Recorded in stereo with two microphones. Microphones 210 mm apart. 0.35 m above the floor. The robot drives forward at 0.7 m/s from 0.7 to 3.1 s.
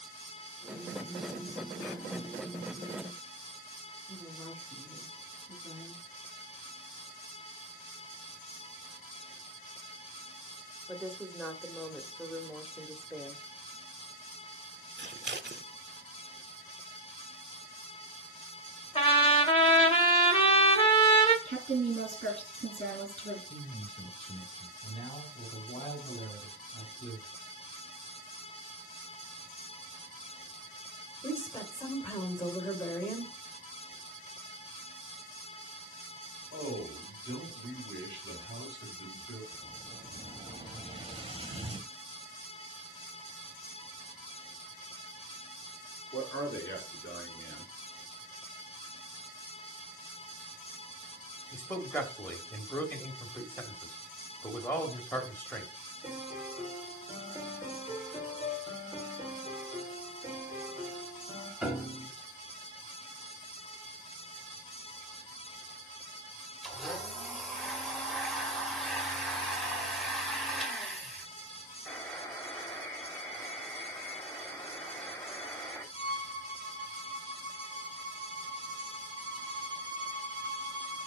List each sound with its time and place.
4.1 s a woman speaking: 5° right (ahead or behind), 3 m
10.9 s a woman speaking: centre (ahead or behind), 0.9 m
15.0 s scissors: 55° right (ahead or behind), 0.6 m
18.9 s a trumpet: 25° left (ahead or behind), 1.0 m
21.4 s a woman speaking: 50° right (ahead or behind), 4 m
23.5 s a man speaking: 30° left (ahead or behind), 1.6 m
24.8 s a man speaking: 30° left (ahead or behind), 1.8 m
31.2 s a woman speaking: 15° left (ahead or behind), 1.6 m
36.5 s a man speaking: 50° right (ahead or behind), 2 m
39.5 s an explosion: 30° right (ahead or behind), 1.0 m
46.1 s a man speaking: 15° left (ahead or behind), 3.5 m
51.5 s a man speaking: 10° left (ahead or behind), 1.4 m
56.0 s a piano: 15° right (ahead or behind), 4.5 m
61.6 s a piano: 5° right (ahead or behind), 1.6 m
66.6 s a blender: centre (ahead or behind), 1.6 m
71.9 s a buzzer: 10° left (ahead or behind), 1.1 m
76.0 s a violin: 20° right (ahead or behind), 3 m